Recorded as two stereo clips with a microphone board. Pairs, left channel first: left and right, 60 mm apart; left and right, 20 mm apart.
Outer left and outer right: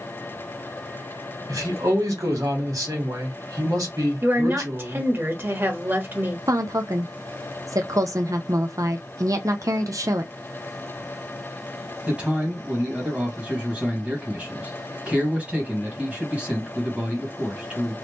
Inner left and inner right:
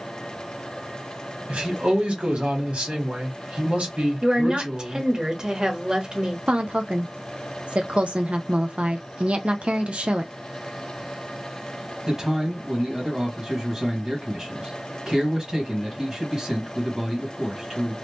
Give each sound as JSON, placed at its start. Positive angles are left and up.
{"t": 1.5, "sound": "a man speaking", "side_deg": -70, "distance_m": 2.0}
{"t": 4.2, "sound": "a woman speaking", "side_deg": -40, "distance_m": 1.4}
{"t": 6.5, "sound": "a woman speaking", "side_deg": -65, "distance_m": 0.6}
{"t": 12.1, "sound": "a man speaking", "side_deg": -20, "distance_m": 1.5}